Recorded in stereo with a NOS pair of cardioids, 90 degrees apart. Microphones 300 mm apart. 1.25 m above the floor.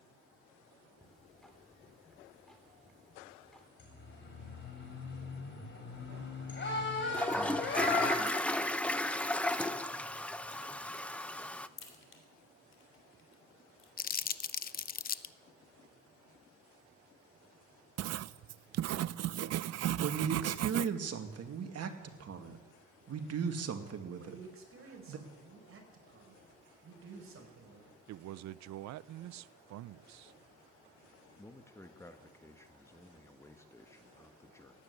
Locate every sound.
1.0 s ticking: straight ahead, 3 m
3.8 s a siren: 40° left, 7.5 m
7.1 s a toilet flushing: 5° left, 0.7 m
11.8 s a crack: 40° left, 3.5 m
14.0 s crumpling: 30° left, 0.7 m
18.0 s writing: 55° right, 0.5 m
20.0 s a man speaking: 55° right, 2 m
24.2 s a man speaking: 45° right, 5 m
28.1 s a man speaking: 65° right, 0.5 m
31.4 s a man speaking: 10° left, 1.3 m